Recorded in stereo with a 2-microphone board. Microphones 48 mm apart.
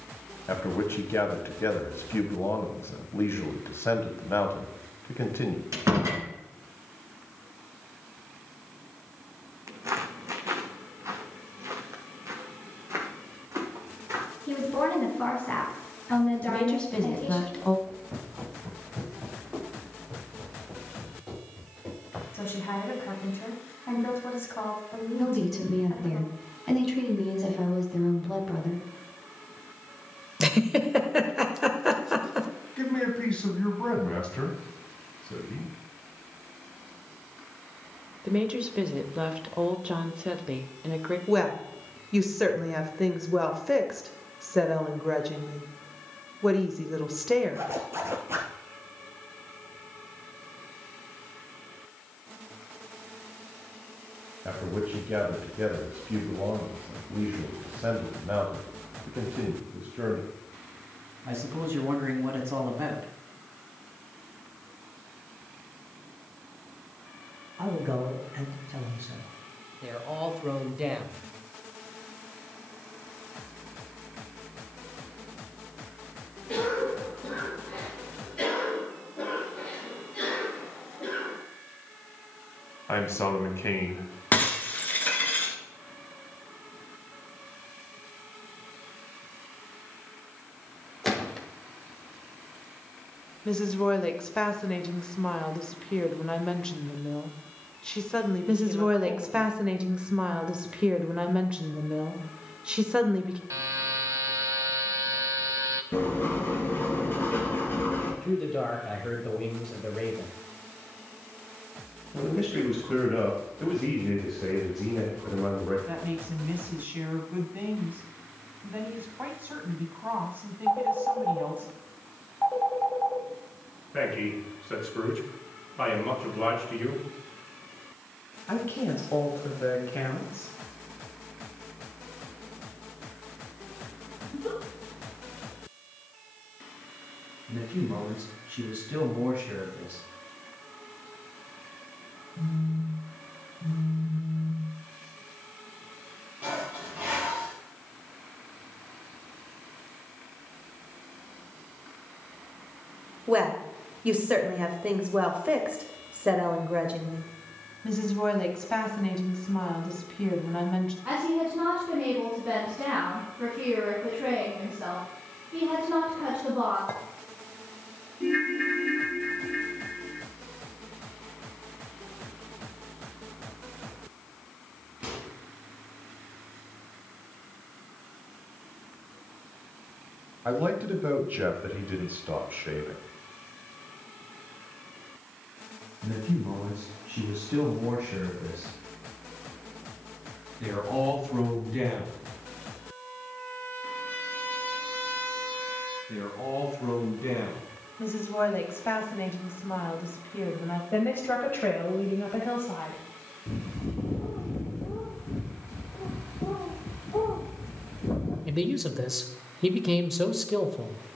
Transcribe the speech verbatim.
after which he gathered together his few belongings and leisurely descended the mountain to continue. He was born in the far south, on the Major's visit left. Oh. So she hired a carpenter and built what is called a Mildy took me out there, and they treated me as if I was their own blood brother. Give me a piece of your bread, master, said he. The Major's visit left old John Sedley in a great... Well, you certainly have things well fixed, said Ellen grudgingly. What easy little stare. After which he gathered together his few belongings and leisurely descended the mountain to continue his journey. I suppose you're wondering what it's all about. I will go and tell him so. They're all thrown down. I am Solomon Kane. Missus Roylake's fascinating smile disappeared when I mentioned the mill. She suddenly Missus Roylake's fascinating smile disappeared when I mentioned the mill. She suddenly became... Through the dark, I heard the wings of the raven. When the mystery was cleared up, it was easy to say that Zena had put him on the right. That makes him miss his share of good things. And then he is quite certain to be cross and think it is somebody else. Thank ye, said Scrooge. I am much obliged to you. I can't alter the accounts. In a few moments, she was still more sure of this. Well, you certainly have things well fixed, said Ellen grudgingly. Missus Roylake's fascinating smile disappeared when I mentioned... As he had not been able to bend down, for fear of betraying himself, he had not cut the bond. I liked it about Jeff that he didn't stop shaving. In a few moments, she was still more sure of this. They are all thrown down. They are all thrown down. Missus Roylake's fascinating smile disappeared when I... Then they struck a trail leading up a hillside. In the use of this, he became so skillful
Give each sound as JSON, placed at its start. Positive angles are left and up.
{"t": 0.5, "sound": "a man speaking", "side_deg": 55, "distance_m": 1.6}
{"t": 5.7, "sound": "a door slam", "side_deg": -70, "distance_m": 2.5}
{"t": 9.7, "sound": "footsteps", "side_deg": -70, "distance_m": 0.8}
{"t": 14.5, "sound": "a woman speaking", "side_deg": 30, "distance_m": 4.5}
{"t": 16.4, "sound": "a woman speaking", "side_deg": 20, "distance_m": 2.5}
{"t": 17.9, "sound": "footsteps", "side_deg": -30, "distance_m": 6.0}
{"t": 22.3, "sound": "a woman speaking", "side_deg": 50, "distance_m": 3.0}
{"t": 25.2, "sound": "a woman speaking", "side_deg": 0, "distance_m": 3.0}
{"t": 30.4, "sound": "a giggle", "side_deg": -10, "distance_m": 1.0}
{"t": 32.8, "sound": "a man speaking", "side_deg": 20, "distance_m": 3.0}
{"t": 38.2, "sound": "a woman speaking", "side_deg": -20, "distance_m": 1.0}
{"t": 41.3, "sound": "a woman speaking", "side_deg": -5, "distance_m": 0.9}
{"t": 47.5, "sound": "a zipper", "side_deg": -55, "distance_m": 1.4}
{"t": 54.5, "sound": "a man speaking", "side_deg": -30, "distance_m": 1.5}
{"t": 61.2, "sound": "a man speaking", "side_deg": -55, "distance_m": 2.5}
{"t": 67.6, "sound": "a man speaking", "side_deg": -55, "distance_m": 2.0}
{"t": 69.8, "sound": "a man speaking", "side_deg": -15, "distance_m": 1.2}
{"t": 76.5, "sound": "a cough", "side_deg": 20, "distance_m": 4.5}
{"t": 82.9, "sound": "a man speaking", "side_deg": 60, "distance_m": 1.7}
{"t": 84.3, "sound": "breaking glass", "side_deg": 35, "distance_m": 1.4}
{"t": 91.0, "sound": "a gunshot", "side_deg": 5, "distance_m": 1.7}
{"t": 93.5, "sound": "a woman speaking", "side_deg": 15, "distance_m": 0.9}
{"t": 98.5, "sound": "a woman speaking", "side_deg": -20, "distance_m": 0.8}
{"t": 103.5, "sound": "a buzzer", "side_deg": -70, "distance_m": 0.6}
{"t": 105.9, "sound": "writing", "side_deg": 45, "distance_m": 3.0}
{"t": 108.2, "sound": "a man speaking", "side_deg": 10, "distance_m": 1.3}
{"t": 112.1, "sound": "a man speaking", "side_deg": 0, "distance_m": 2.0}
{"t": 115.9, "sound": "a woman speaking", "side_deg": -40, "distance_m": 1.8}
{"t": 120.7, "sound": "a phone ringing", "side_deg": 15, "distance_m": 1.6}
{"t": 123.9, "sound": "a man speaking", "side_deg": 5, "distance_m": 5.5}
{"t": 128.5, "sound": "a woman speaking", "side_deg": 50, "distance_m": 2.5}
{"t": 134.2, "sound": "a giggle", "side_deg": 15, "distance_m": 4.5}
{"t": 137.5, "sound": "a man speaking", "side_deg": -35, "distance_m": 3.5}
{"t": 142.4, "sound": "a phone buzzing", "side_deg": 35, "distance_m": 2.5}
{"t": 146.4, "sound": "dishes clattering", "side_deg": -30, "distance_m": 4.5}
{"t": 153.3, "sound": "a woman speaking", "side_deg": -25, "distance_m": 1.5}
{"t": 157.8, "sound": "a woman speaking", "side_deg": 15, "distance_m": 2.5}
{"t": 161.1, "sound": "a woman speaking", "side_deg": -25, "distance_m": 3.5}
{"t": 166.9, "sound": "a clink", "side_deg": 45, "distance_m": 1.3}
{"t": 168.2, "sound": "a ringtone", "side_deg": -5, "distance_m": 1.1}
{"t": 175.0, "sound": "a microwave", "side_deg": -25, "distance_m": 4.0}
{"t": 180.4, "sound": "a man speaking", "side_deg": -35, "distance_m": 1.6}
{"t": 186.0, "sound": "a man speaking", "side_deg": -40, "distance_m": 2.5}
{"t": 190.6, "sound": "a man speaking", "side_deg": -10, "distance_m": 3.0}
{"t": 192.8, "sound": "a trumpet", "side_deg": 35, "distance_m": 3.0}
{"t": 196.1, "sound": "a man speaking", "side_deg": 70, "distance_m": 2.5}
{"t": 198.0, "sound": "a woman speaking", "side_deg": 50, "distance_m": 1.8}
{"t": 200.9, "sound": "a woman speaking", "side_deg": 45, "distance_m": 1.8}
{"t": 203.5, "sound": "a bird", "side_deg": 65, "distance_m": 3.0}
{"t": 208.4, "sound": "a man speaking", "side_deg": -5, "distance_m": 1.1}